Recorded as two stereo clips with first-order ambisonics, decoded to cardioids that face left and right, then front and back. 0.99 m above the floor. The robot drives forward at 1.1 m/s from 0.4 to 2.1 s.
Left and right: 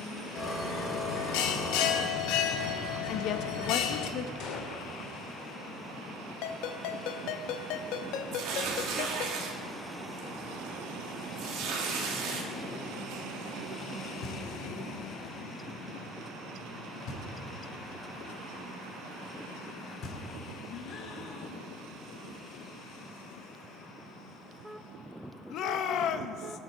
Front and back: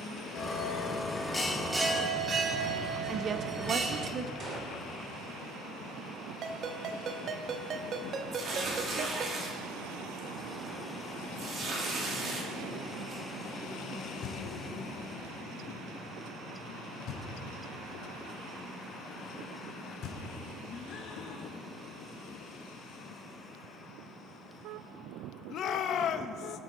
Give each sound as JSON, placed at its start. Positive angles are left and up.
{"t": 0.3, "sound": "a bell", "azimuth_deg": 45, "distance_m": 1.8}
{"t": 3.1, "sound": "a woman speaking", "azimuth_deg": 120, "distance_m": 0.8}
{"t": 4.4, "sound": "a gunshot", "azimuth_deg": 120, "distance_m": 1.6}
{"t": 6.4, "sound": "a ringtone", "azimuth_deg": 120, "distance_m": 0.8}
{"t": 8.3, "sound": "tearing paper", "azimuth_deg": -120, "distance_m": 2.0}
{"t": 14.2, "sound": "knocking", "azimuth_deg": 50, "distance_m": 2.0}
{"t": 20.7, "sound": "a gasp", "azimuth_deg": 50, "distance_m": 1.4}
{"t": 25.5, "sound": "a shout", "azimuth_deg": 50, "distance_m": 0.9}